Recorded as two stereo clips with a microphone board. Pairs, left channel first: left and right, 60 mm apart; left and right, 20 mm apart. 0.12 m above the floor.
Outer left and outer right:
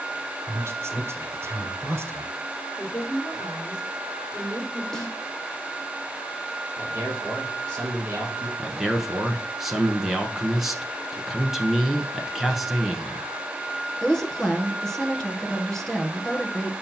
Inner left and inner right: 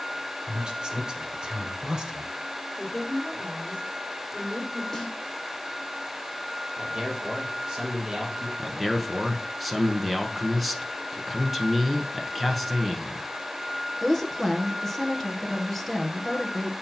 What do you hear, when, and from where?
0.4 s a man speaking: 45° right (ahead or behind), 1.7 m
2.8 s a woman speaking: 50° left (ahead or behind), 3 m
4.9 s a snare drum: 10° left (ahead or behind), 3.5 m
6.8 s a man speaking: 35° right (ahead or behind), 4 m
8.6 s a man speaking: 5° right (ahead or behind), 1.1 m
14.0 s a woman speaking: 10° left (ahead or behind), 1.5 m